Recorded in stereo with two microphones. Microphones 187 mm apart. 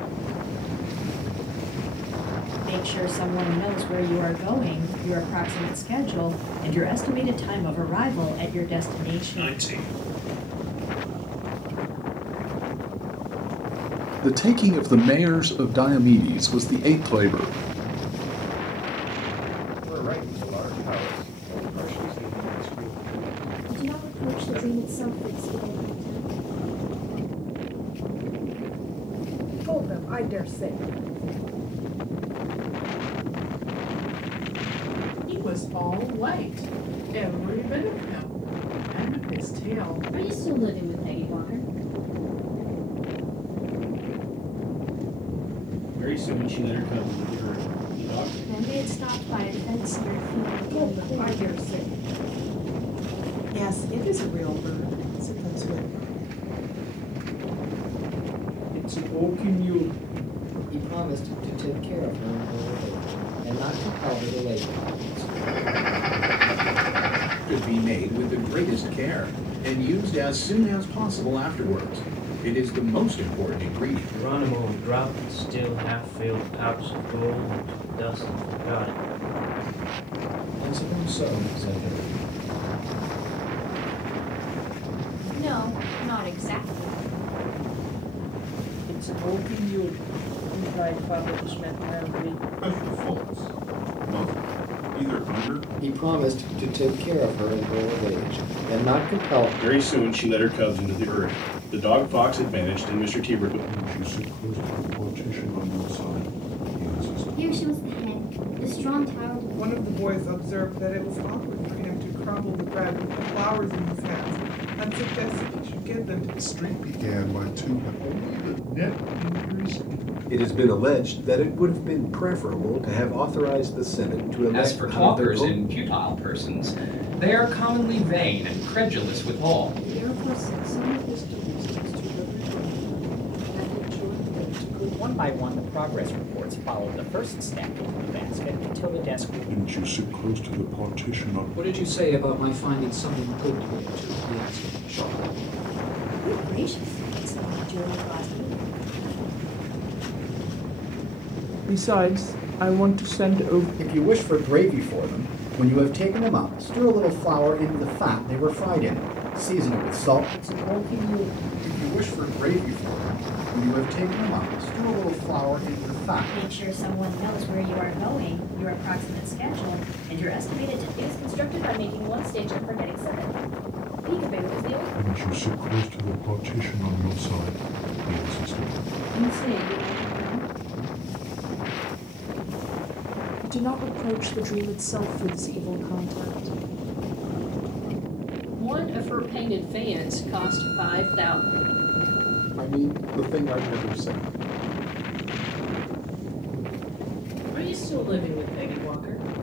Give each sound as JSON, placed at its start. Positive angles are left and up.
{"t": 2.6, "sound": "a woman speaking", "side_deg": 45, "distance_m": 1.5}
{"t": 9.4, "sound": "a man speaking", "side_deg": -50, "distance_m": 1.4}
{"t": 14.2, "sound": "a man speaking", "side_deg": -20, "distance_m": 0.5}
{"t": 19.8, "sound": "a man speaking", "side_deg": 75, "distance_m": 2.5}
{"t": 23.7, "sound": "a woman speaking", "side_deg": 65, "distance_m": 2.0}
{"t": 29.6, "sound": "a woman speaking", "side_deg": 5, "distance_m": 0.7}
{"t": 35.3, "sound": "a woman speaking", "side_deg": 70, "distance_m": 3.0}
{"t": 40.1, "sound": "a woman speaking", "side_deg": 40, "distance_m": 1.8}
{"t": 46.0, "sound": "a man speaking", "side_deg": 55, "distance_m": 3.0}
{"t": 48.5, "sound": "a woman speaking", "side_deg": 40, "distance_m": 1.3}
{"t": 50.7, "sound": "a woman speaking", "side_deg": 65, "distance_m": 3.5}
{"t": 53.5, "sound": "a woman speaking", "side_deg": 35, "distance_m": 1.2}
{"t": 58.7, "sound": "a woman speaking", "side_deg": 50, "distance_m": 1.8}
{"t": 60.7, "sound": "a man speaking", "side_deg": -30, "distance_m": 2.0}
{"t": 65.3, "sound": "writing", "side_deg": 0, "distance_m": 2.5}
{"t": 67.5, "sound": "a man speaking", "side_deg": 55, "distance_m": 2.5}
{"t": 74.1, "sound": "a man speaking", "side_deg": 75, "distance_m": 3.5}
{"t": 80.6, "sound": "a man speaking", "side_deg": 75, "distance_m": 3.5}
{"t": 85.3, "sound": "a woman speaking", "side_deg": 65, "distance_m": 2.5}
{"t": 88.9, "sound": "a woman speaking", "side_deg": 40, "distance_m": 1.5}
{"t": 92.6, "sound": "a man speaking", "side_deg": -15, "distance_m": 1.9}
{"t": 95.8, "sound": "a man speaking", "side_deg": -40, "distance_m": 1.0}
{"t": 99.6, "sound": "a man speaking", "side_deg": 55, "distance_m": 2.5}
{"t": 103.7, "sound": "a man speaking", "side_deg": 80, "distance_m": 3.5}
{"t": 107.4, "sound": "a woman speaking", "side_deg": 70, "distance_m": 3.5}
{"t": 109.6, "sound": "a woman speaking", "side_deg": 65, "distance_m": 2.0}
{"t": 116.4, "sound": "a man speaking", "side_deg": 45, "distance_m": 1.1}
{"t": 118.0, "sound": "a man speaking", "side_deg": 75, "distance_m": 3.5}
{"t": 120.3, "sound": "a man speaking", "side_deg": 15, "distance_m": 1.0}
{"t": 124.5, "sound": "a man speaking", "side_deg": 75, "distance_m": 4.0}
{"t": 129.8, "sound": "a woman speaking", "side_deg": 65, "distance_m": 3.0}
{"t": 135.0, "sound": "a man speaking", "side_deg": 45, "distance_m": 1.0}
{"t": 139.5, "sound": "a man speaking", "side_deg": -40, "distance_m": 0.6}
{"t": 141.6, "sound": "a woman speaking", "side_deg": 80, "distance_m": 2.0}
{"t": 146.2, "sound": "a woman speaking", "side_deg": 30, "distance_m": 1.3}
{"t": 151.7, "sound": "a woman speaking", "side_deg": -20, "distance_m": 0.5}
{"t": 153.8, "sound": "a man speaking", "side_deg": -50, "distance_m": 0.8}
{"t": 160.3, "sound": "a woman speaking", "side_deg": 65, "distance_m": 3.5}
{"t": 161.6, "sound": "a man speaking", "side_deg": 70, "distance_m": 2.5}
{"t": 166.3, "sound": "a woman speaking", "side_deg": 70, "distance_m": 3.5}
{"t": 171.0, "sound": "a woman speaking", "side_deg": 75, "distance_m": 4.0}
{"t": 175.0, "sound": "a man speaking", "side_deg": 60, "distance_m": 2.5}
{"t": 179.1, "sound": "a woman speaking", "side_deg": 70, "distance_m": 1.8}
{"t": 183.4, "sound": "a woman speaking", "side_deg": 15, "distance_m": 0.6}
{"t": 188.6, "sound": "a woman speaking", "side_deg": -30, "distance_m": 1.4}
{"t": 190.4, "sound": "a flute", "side_deg": 70, "distance_m": 0.8}
{"t": 192.6, "sound": "a man speaking", "side_deg": 40, "distance_m": 1.2}
{"t": 197.5, "sound": "a woman speaking", "side_deg": 70, "distance_m": 2.0}